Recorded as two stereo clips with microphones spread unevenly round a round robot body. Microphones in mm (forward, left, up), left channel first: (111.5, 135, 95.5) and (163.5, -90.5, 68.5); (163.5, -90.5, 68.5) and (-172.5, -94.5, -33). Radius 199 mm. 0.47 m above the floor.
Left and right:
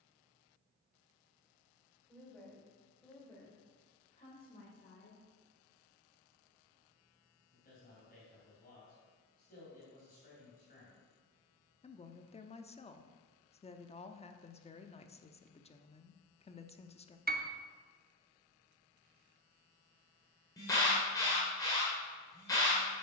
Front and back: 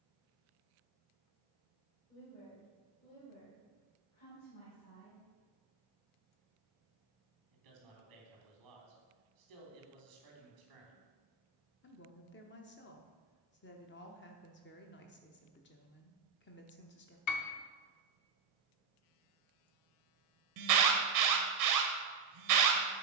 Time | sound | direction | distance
2.1 | a woman speaking | 20° left | 3.5 m
7.5 | a man speaking | 170° left | 3 m
11.8 | a woman speaking | 60° left | 0.9 m
17.3 | a piano | 40° right | 1.0 m
20.6 | an alarm | 175° right | 1.5 m